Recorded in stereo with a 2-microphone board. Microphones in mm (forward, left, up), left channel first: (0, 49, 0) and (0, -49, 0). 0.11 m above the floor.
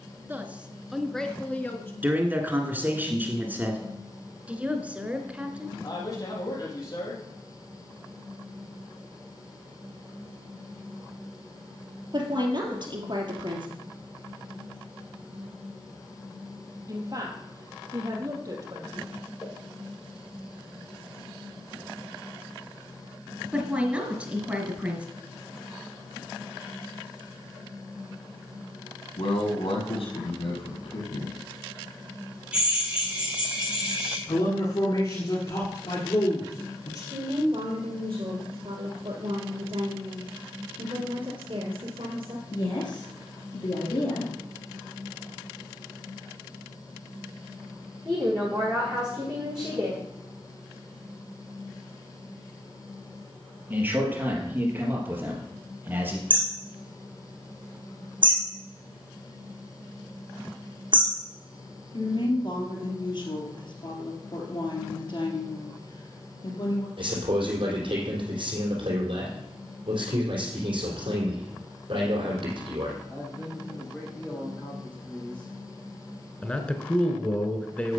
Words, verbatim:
Thus, ungrateful Leotian. During their conversation, she had said, "Do you observe, Captain?" "I wish to have a word with you, sir." "But why not?" inquired the prince. In fact, he had looked at her. "But why not?" inquired the prince. Well, rifles can be made from cooking. Columnar formations are topped by globes. She remained longer than usual with his bottle of port wine in the dining room. And when he went upstairs, he sat himself. Yes, the idea. He knew no more about housekeeping than she did. In a short time, he had come up with them, and as he... He remained longer than usual with his bottle of port wine in the dining room. And when... I suppose you'd like to take them to the casino to play roulette? Well, excuse my speaking so plainly, but I know how addicted you are. I've been a great deal unconscious, please. And at the cruel blow, they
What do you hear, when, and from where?
0.3 s a woman speaking: 20° right (ahead or behind), 1.2 m; by 1.9 s 25° left (ahead or behind), 1.3 m
2.0 s a man speaking: 20° right (ahead or behind), 1.4 m
4.5 s a woman speaking: 15° right (ahead or behind), 1.1 m
5.8 s a man speaking: 40° left (ahead or behind), 4 m
12.1 s a woman speaking: 50° right (ahead or behind), 2.5 m
16.9 s a woman speaking: 40° right (ahead or behind), 3 m
19.4 s a pop: 30° left (ahead or behind), 4 m
23.5 s a woman speaking: 15° right (ahead or behind), 1.4 m
29.2 s a man speaking: 70° left (ahead or behind), 4 m
32.5 s a drill: 15° right (ahead or behind), 6 m
34.3 s a man speaking: 45° left (ahead or behind), 2 m
37.1 s a woman speaking: 60° right (ahead or behind), 2 m
42.5 s a woman speaking: 50° left (ahead or behind), 3 m
48.0 s a woman speaking: 10° right (ahead or behind), 6.5 m
53.7 s a man speaking: 20° right (ahead or behind), 3.5 m
56.3 s hammering: 55° right (ahead or behind), 3.5 m
61.9 s a woman speaking: 50° left (ahead or behind), 2.5 m
67.0 s a man speaking: 65° right (ahead or behind), 4 m
73.1 s a man speaking: 10° left (ahead or behind), 6 m
76.4 s a man speaking: 15° left (ahead or behind), 1.1 m